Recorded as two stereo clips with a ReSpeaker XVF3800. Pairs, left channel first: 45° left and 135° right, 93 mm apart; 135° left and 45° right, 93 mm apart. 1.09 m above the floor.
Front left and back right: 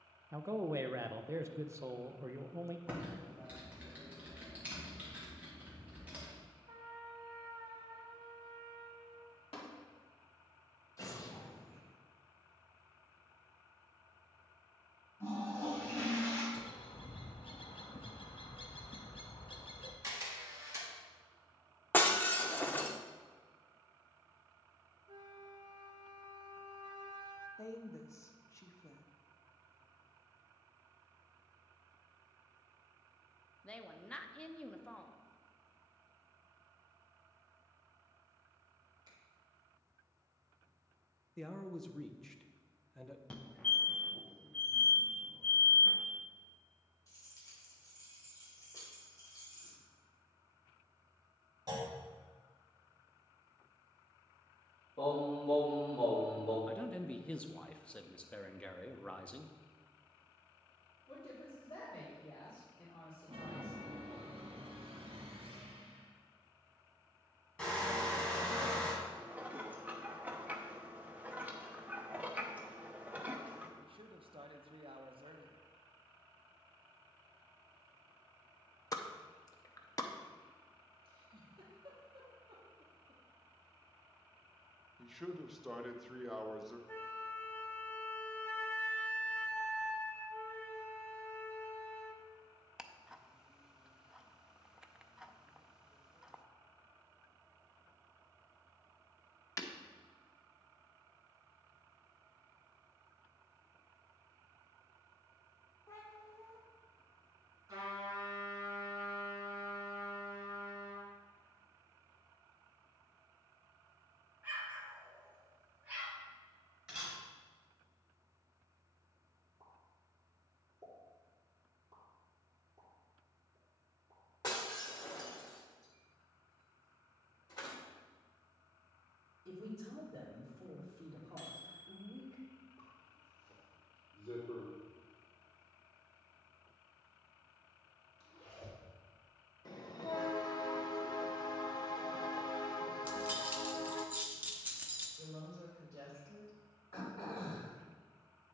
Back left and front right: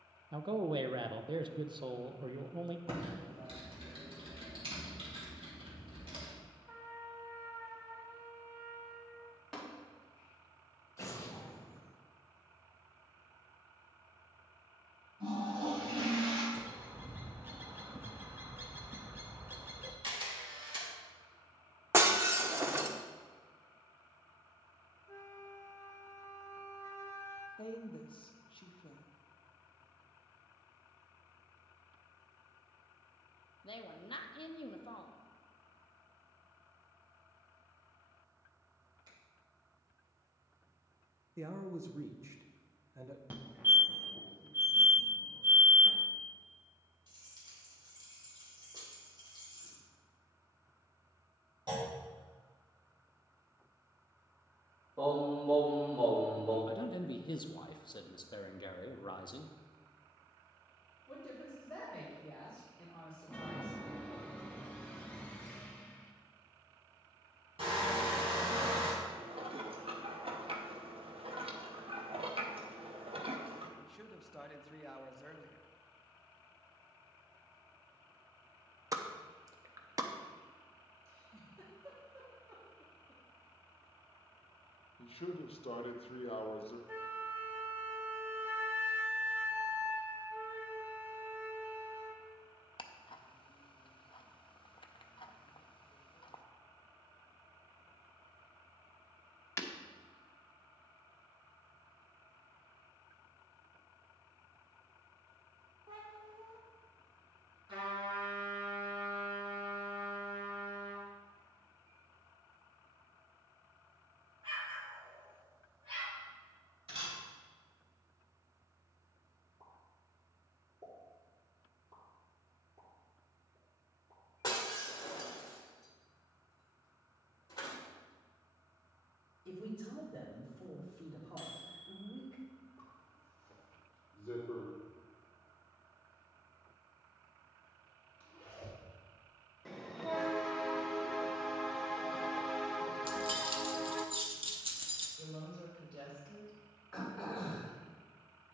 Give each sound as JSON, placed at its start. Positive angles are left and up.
{"t": 0.3, "sound": "a man speaking", "azimuth_deg": -75, "distance_m": 0.5}
{"t": 2.9, "sound": "typing on a keyboard", "azimuth_deg": -60, "distance_m": 2.0}
{"t": 6.7, "sound": "a trumpet", "azimuth_deg": -105, "distance_m": 1.8}
{"t": 9.5, "sound": "tapping", "azimuth_deg": 45, "distance_m": 2.5}
{"t": 11.0, "sound": "an explosion", "azimuth_deg": 90, "distance_m": 0.8}
{"t": 15.2, "sound": "a toilet flushing", "azimuth_deg": -15, "distance_m": 3.5}
{"t": 16.5, "sound": "a bird", "azimuth_deg": 20, "distance_m": 0.9}
{"t": 20.0, "sound": "a camera shutter", "azimuth_deg": -75, "distance_m": 1.8}
{"t": 21.9, "sound": "breaking glass", "azimuth_deg": -10, "distance_m": 0.7}
{"t": 25.1, "sound": "a flute", "azimuth_deg": -165, "distance_m": 0.7}
{"t": 27.6, "sound": "a woman speaking", "azimuth_deg": 105, "distance_m": 0.8}
{"t": 33.6, "sound": "a woman speaking", "azimuth_deg": 125, "distance_m": 0.7}
{"t": 39.1, "sound": "a finger snap", "azimuth_deg": -90, "distance_m": 1.6}
{"t": 41.4, "sound": "a man speaking", "azimuth_deg": -35, "distance_m": 0.6}
{"t": 43.3, "sound": "a fire alarm", "azimuth_deg": -15, "distance_m": 1.0}
{"t": 47.1, "sound": "keys jangling", "azimuth_deg": -5, "distance_m": 2.5}
{"t": 51.7, "sound": "a clunk", "azimuth_deg": -85, "distance_m": 3.0}
{"t": 55.0, "sound": "singing", "azimuth_deg": 20, "distance_m": 2.0}
{"t": 56.7, "sound": "a man speaking", "azimuth_deg": 120, "distance_m": 0.6}
{"t": 61.1, "sound": "a woman speaking", "azimuth_deg": 45, "distance_m": 2.5}
{"t": 63.3, "sound": "a chime", "azimuth_deg": -145, "distance_m": 1.5}
{"t": 67.6, "sound": "crushing", "azimuth_deg": -35, "distance_m": 3.0}
{"t": 69.0, "sound": "dishes clattering", "azimuth_deg": -60, "distance_m": 0.8}
{"t": 73.8, "sound": "a man speaking", "azimuth_deg": -135, "distance_m": 0.8}
{"t": 78.9, "sound": "a pop", "azimuth_deg": 0, "distance_m": 0.6}
{"t": 81.0, "sound": "a giggle", "azimuth_deg": -100, "distance_m": 2.5}
{"t": 85.0, "sound": "a man speaking", "azimuth_deg": 140, "distance_m": 0.7}
{"t": 86.9, "sound": "a flute", "azimuth_deg": 0, "distance_m": 0.7}
{"t": 92.8, "sound": "ticking", "azimuth_deg": 145, "distance_m": 0.5}
{"t": 99.6, "sound": "breaking glass", "azimuth_deg": 85, "distance_m": 0.8}
{"t": 105.9, "sound": "a cat meowing", "azimuth_deg": -10, "distance_m": 1.6}
{"t": 107.7, "sound": "a trumpet", "azimuth_deg": -75, "distance_m": 4.0}
{"t": 114.4, "sound": "an explosion", "azimuth_deg": -60, "distance_m": 3.5}
{"t": 116.9, "sound": "a camera shutter", "azimuth_deg": -50, "distance_m": 3.0}
{"t": 119.6, "sound": "a pop", "azimuth_deg": -85, "distance_m": 3.5}
{"t": 124.4, "sound": "breaking glass", "azimuth_deg": 90, "distance_m": 1.6}
{"t": 129.4, "sound": "a man speaking", "azimuth_deg": -80, "distance_m": 3.0}
{"t": 131.4, "sound": "a microwave", "azimuth_deg": 105, "distance_m": 1.9}
{"t": 132.8, "sound": "a zipper", "azimuth_deg": 60, "distance_m": 3.0}
{"t": 139.7, "sound": "a bell", "azimuth_deg": 50, "distance_m": 0.6}
{"t": 143.1, "sound": "keys jangling", "azimuth_deg": -60, "distance_m": 1.0}
{"t": 145.2, "sound": "a woman speaking", "azimuth_deg": -80, "distance_m": 4.0}
{"t": 146.9, "sound": "throat clearing", "azimuth_deg": 50, "distance_m": 3.0}